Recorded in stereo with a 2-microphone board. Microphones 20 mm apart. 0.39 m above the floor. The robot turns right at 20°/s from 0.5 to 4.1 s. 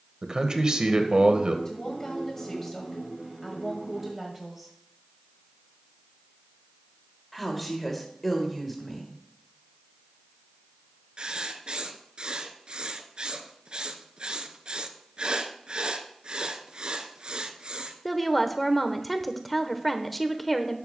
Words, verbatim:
The country seat at Bald Hill. To one gallon of soup stock, add one quart of lentils. How she has ill-used me. Sylvia was for a moment tempted to tell her friend that she would carry the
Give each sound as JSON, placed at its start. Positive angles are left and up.
{"t": 0.2, "sound": "a man speaking", "side_deg": -40, "distance_m": 1.4}
{"t": 1.6, "sound": "a woman speaking", "azimuth_deg": 145, "distance_m": 1.7}
{"t": 7.3, "sound": "a woman speaking", "side_deg": 5, "distance_m": 1.8}
{"t": 11.2, "sound": "writing", "side_deg": -50, "distance_m": 1.0}
{"t": 18.1, "sound": "a woman speaking", "side_deg": 10, "distance_m": 0.9}